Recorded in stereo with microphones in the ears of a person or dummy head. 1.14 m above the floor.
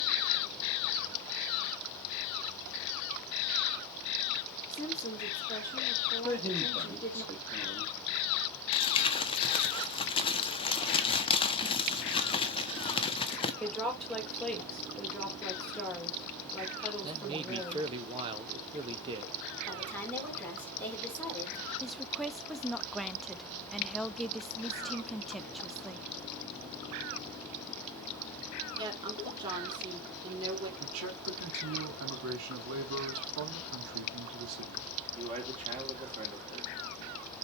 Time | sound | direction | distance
4.7 | a woman speaking | 15° left (ahead or behind) | 2.5 m
6.2 | a man speaking | 15° left (ahead or behind) | 2.5 m
8.7 | crumpling | 25° left (ahead or behind) | 0.7 m
13.6 | a woman speaking | 5° left (ahead or behind) | 4 m
17.0 | a man speaking | 25° right (ahead or behind) | 0.9 m
19.7 | a woman speaking | 15° left (ahead or behind) | 2.5 m
21.8 | a woman speaking | centre (ahead or behind) | 0.6 m
28.8 | a woman speaking | 20° right (ahead or behind) | 3 m
30.8 | a man speaking | 85° right | 1.9 m
35.1 | a man speaking | 40° right (ahead or behind) | 2.5 m